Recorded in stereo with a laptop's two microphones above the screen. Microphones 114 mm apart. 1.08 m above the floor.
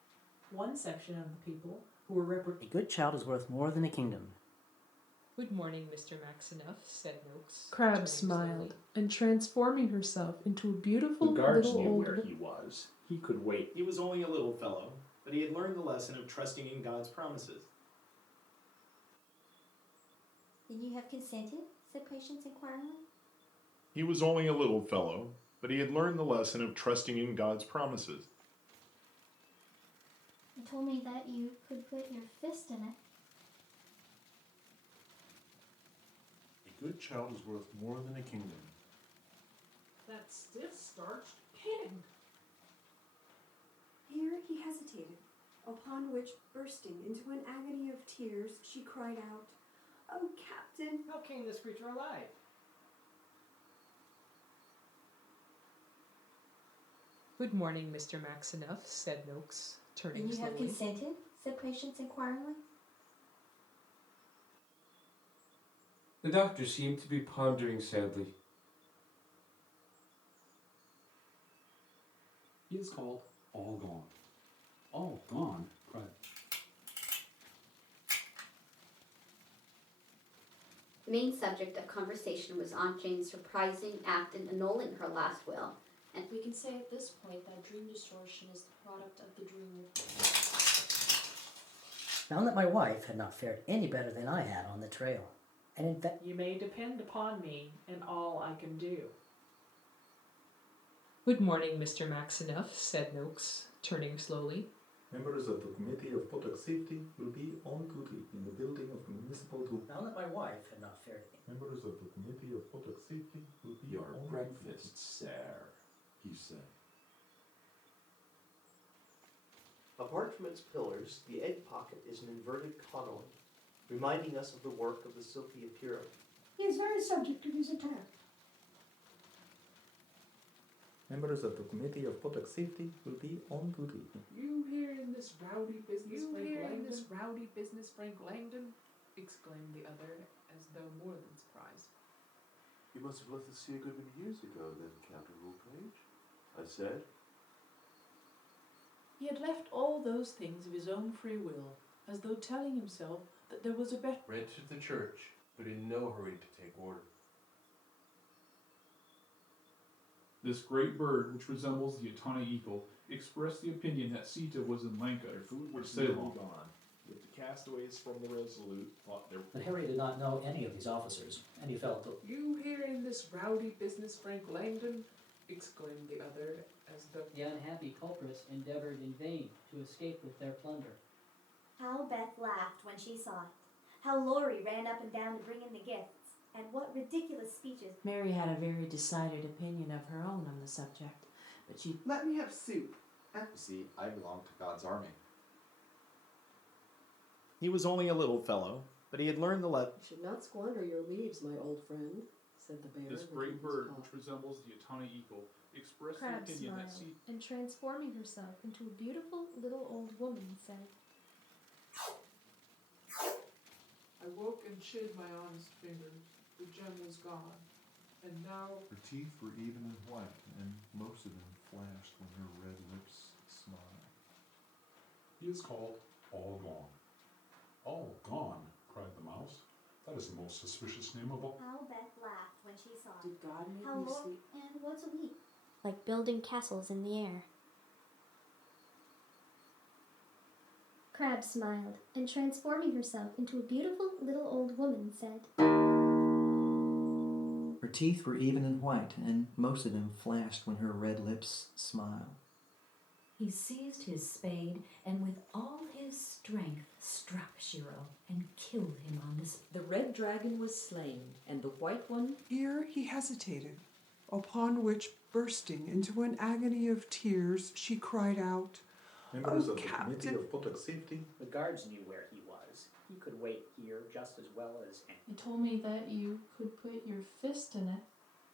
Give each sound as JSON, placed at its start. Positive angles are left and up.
{"t": 0.5, "sound": "a woman speaking", "side_deg": -20, "distance_m": 3.0}
{"t": 2.6, "sound": "a man speaking", "side_deg": 25, "distance_m": 0.6}
{"t": 5.4, "sound": "a woman speaking", "side_deg": -50, "distance_m": 0.8}
{"t": 7.7, "sound": "a woman speaking", "side_deg": 40, "distance_m": 0.7}
{"t": 11.2, "sound": "a man speaking", "side_deg": 65, "distance_m": 0.7}
{"t": 13.7, "sound": "a man speaking", "side_deg": -30, "distance_m": 1.9}
{"t": 20.7, "sound": "a woman speaking", "side_deg": 30, "distance_m": 0.9}
{"t": 23.9, "sound": "a man speaking", "side_deg": -10, "distance_m": 0.6}
{"t": 30.6, "sound": "a woman speaking", "side_deg": -5, "distance_m": 2.0}
{"t": 36.6, "sound": "a man speaking", "side_deg": 0, "distance_m": 1.5}
{"t": 40.1, "sound": "a woman speaking", "side_deg": -45, "distance_m": 1.0}
{"t": 44.1, "sound": "a woman speaking", "side_deg": -15, "distance_m": 2.5}
{"t": 51.1, "sound": "a man speaking", "side_deg": 50, "distance_m": 0.9}
{"t": 57.4, "sound": "a woman speaking", "side_deg": -35, "distance_m": 0.6}
{"t": 60.1, "sound": "a woman speaking", "side_deg": 35, "distance_m": 2.5}
{"t": 66.2, "sound": "a man speaking", "side_deg": 45, "distance_m": 1.7}
{"t": 72.7, "sound": "a man speaking", "side_deg": 85, "distance_m": 1.5}
{"t": 76.2, "sound": "a camera shutter", "side_deg": -35, "distance_m": 2.0}
{"t": 81.1, "sound": "a woman speaking", "side_deg": -5, "distance_m": 3.5}
{"t": 86.3, "sound": "a woman speaking", "side_deg": 60, "distance_m": 1.8}
{"t": 90.0, "sound": "crumpling", "side_deg": 35, "distance_m": 1.4}
{"t": 92.3, "sound": "a man speaking", "side_deg": -30, "distance_m": 0.8}
{"t": 96.2, "sound": "a woman speaking", "side_deg": -25, "distance_m": 1.3}
{"t": 101.3, "sound": "a woman speaking", "side_deg": 55, "distance_m": 1.0}
{"t": 105.1, "sound": "a man speaking", "side_deg": -10, "distance_m": 3.5}
{"t": 109.9, "sound": "a man speaking", "side_deg": 25, "distance_m": 2.5}
{"t": 111.5, "sound": "a man speaking", "side_deg": -70, "distance_m": 1.7}
{"t": 113.9, "sound": "a man speaking", "side_deg": -20, "distance_m": 2.5}
{"t": 120.0, "sound": "a man speaking", "side_deg": -5, "distance_m": 3.5}
{"t": 126.6, "sound": "a man speaking", "side_deg": -50, "distance_m": 1.9}
{"t": 131.1, "sound": "a man speaking", "side_deg": -20, "distance_m": 0.9}
{"t": 134.3, "sound": "a woman speaking", "side_deg": -75, "distance_m": 1.3}
{"t": 136.1, "sound": "a woman speaking", "side_deg": -15, "distance_m": 1.5}
{"t": 142.9, "sound": "a man speaking", "side_deg": 45, "distance_m": 1.5}
{"t": 149.2, "sound": "a woman speaking", "side_deg": 0, "distance_m": 1.8}
{"t": 154.3, "sound": "a man speaking", "side_deg": -20, "distance_m": 2.5}
{"t": 160.4, "sound": "a man speaking", "side_deg": 10, "distance_m": 1.5}
{"t": 165.3, "sound": "a man speaking", "side_deg": 50, "distance_m": 0.7}
{"t": 169.5, "sound": "a man speaking", "side_deg": -40, "distance_m": 2.0}
{"t": 172.2, "sound": "a woman speaking", "side_deg": -25, "distance_m": 2.5}
{"t": 177.3, "sound": "a man speaking", "side_deg": -35, "distance_m": 2.0}
{"t": 181.8, "sound": "a woman speaking", "side_deg": -75, "distance_m": 1.4}
{"t": 188.0, "sound": "a woman speaking", "side_deg": 35, "distance_m": 0.5}
{"t": 192.1, "sound": "a woman speaking", "side_deg": 0, "distance_m": 2.5}
{"t": 193.5, "sound": "a man speaking", "side_deg": 35, "distance_m": 2.0}
{"t": 197.6, "sound": "a man speaking", "side_deg": 30, "distance_m": 0.5}
{"t": 200.0, "sound": "a woman speaking", "side_deg": -35, "distance_m": 1.6}
{"t": 203.1, "sound": "a man speaking", "side_deg": -10, "distance_m": 3.0}
{"t": 206.2, "sound": "a woman speaking", "side_deg": 45, "distance_m": 0.9}
{"t": 211.9, "sound": "tape being pulled", "side_deg": -15, "distance_m": 1.0}
{"t": 214.2, "sound": "a woman speaking", "side_deg": -5, "distance_m": 2.5}
{"t": 218.9, "sound": "a man speaking", "side_deg": 25, "distance_m": 0.8}
{"t": 225.4, "sound": "a man speaking", "side_deg": 35, "distance_m": 3.0}
{"t": 231.6, "sound": "a woman speaking", "side_deg": 50, "distance_m": 2.0}
{"t": 233.2, "sound": "a woman speaking", "side_deg": -30, "distance_m": 1.9}
{"t": 234.5, "sound": "a woman speaking", "side_deg": -40, "distance_m": 2.0}
{"t": 235.8, "sound": "a woman speaking", "side_deg": -45, "distance_m": 0.6}
{"t": 241.1, "sound": "a woman speaking", "side_deg": -45, "distance_m": 1.2}
{"t": 245.6, "sound": "a guitar", "side_deg": 35, "distance_m": 1.8}
{"t": 247.8, "sound": "a man speaking", "side_deg": 45, "distance_m": 0.9}
{"t": 253.4, "sound": "a woman speaking", "side_deg": 15, "distance_m": 1.0}
{"t": 259.7, "sound": "a woman speaking", "side_deg": 60, "distance_m": 1.1}
{"t": 262.5, "sound": "a woman speaking", "side_deg": -5, "distance_m": 0.7}
{"t": 269.3, "sound": "a man speaking", "side_deg": -5, "distance_m": 2.5}
{"t": 271.4, "sound": "a man speaking", "side_deg": -25, "distance_m": 1.6}
{"t": 275.3, "sound": "a woman speaking", "side_deg": -45, "distance_m": 1.1}